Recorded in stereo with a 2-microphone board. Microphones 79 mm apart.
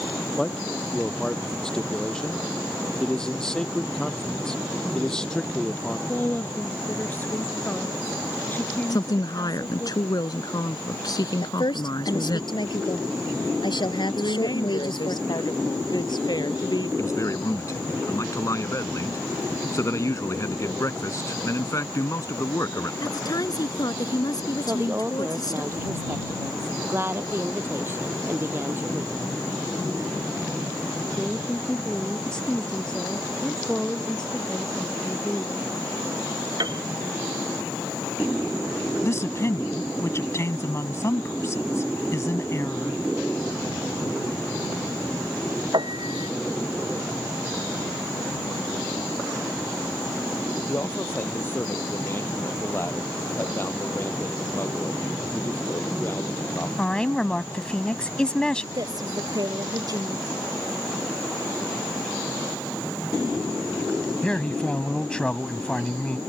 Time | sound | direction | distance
0.4 | a man speaking | 10° left (ahead or behind) | ?
6.1 | a woman speaking | 25° left (ahead or behind) | ?
8.9 | a woman speaking | 60° left (ahead or behind) | ?
11.4 | a woman speaking | 70° left (ahead or behind) | ?
14.2 | a woman speaking | 65° left (ahead or behind) | ?
17.0 | a man speaking | 40° left (ahead or behind) | ?
23.0 | a woman speaking | 55° left (ahead or behind) | ?
24.6 | a woman speaking | 30° right (ahead or behind) | ?
31.2 | a woman speaking | 10° left (ahead or behind) | ?
36.6 | a piano | 60° right (ahead or behind) | ?
39.0 | a woman speaking | 40° left (ahead or behind) | ?
45.7 | a piano | 80° right | ?
50.7 | a man speaking | 30° left (ahead or behind) | ?
56.8 | a woman speaking | 10° left (ahead or behind) | ?
58.8 | a woman speaking | 50° right (ahead or behind) | ?
64.2 | a man speaking | 10° left (ahead or behind) | ?